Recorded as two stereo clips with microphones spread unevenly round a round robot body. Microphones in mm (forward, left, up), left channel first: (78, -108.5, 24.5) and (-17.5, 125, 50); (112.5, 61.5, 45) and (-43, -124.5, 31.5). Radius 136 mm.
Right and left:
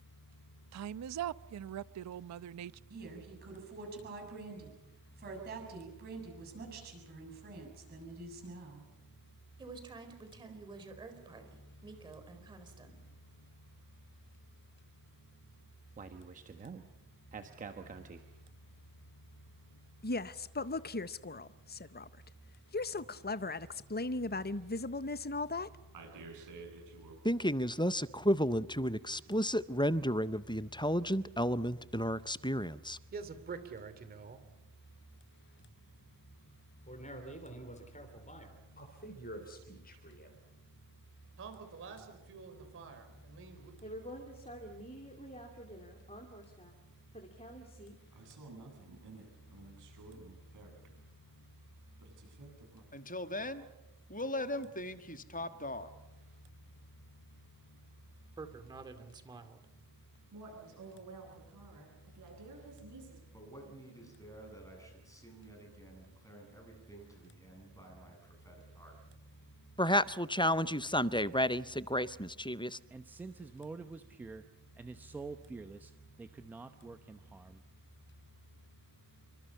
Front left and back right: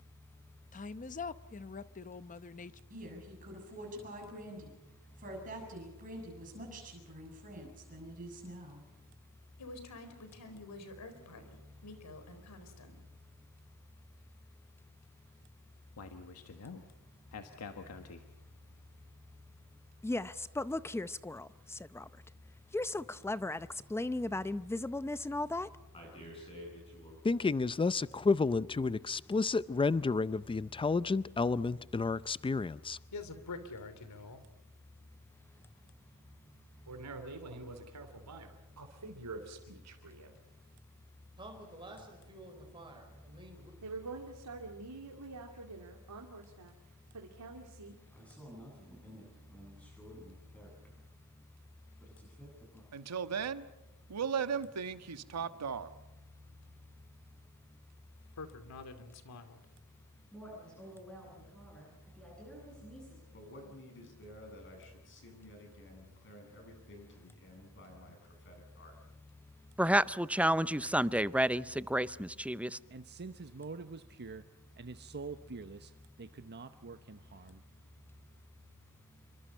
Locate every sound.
0.7 s a woman speaking: 110° left, 0.7 m
2.9 s a woman speaking: 170° left, 7.5 m
9.6 s a woman speaking: 40° left, 4.5 m
16.0 s a man speaking: 55° left, 1.6 m
20.0 s a woman speaking: 30° right, 0.6 m
25.9 s a man speaking: 120° left, 7 m
27.2 s a man speaking: 15° right, 0.5 m
33.1 s a man speaking: 55° left, 3 m
36.9 s a man speaking: 130° right, 3 m
38.8 s a man speaking: 125° right, 3.5 m
41.4 s a man speaking: 155° left, 5 m
43.8 s a woman speaking: 135° right, 2.5 m
48.1 s a man speaking: 135° left, 9.5 m
52.9 s a woman speaking: 125° right, 1.3 m
58.4 s a man speaking: 35° left, 2.5 m
60.3 s a woman speaking: 135° left, 9.5 m
63.3 s a man speaking: 10° left, 8.5 m
69.8 s a woman speaking: 60° right, 0.6 m
72.9 s a man speaking: 160° right, 0.8 m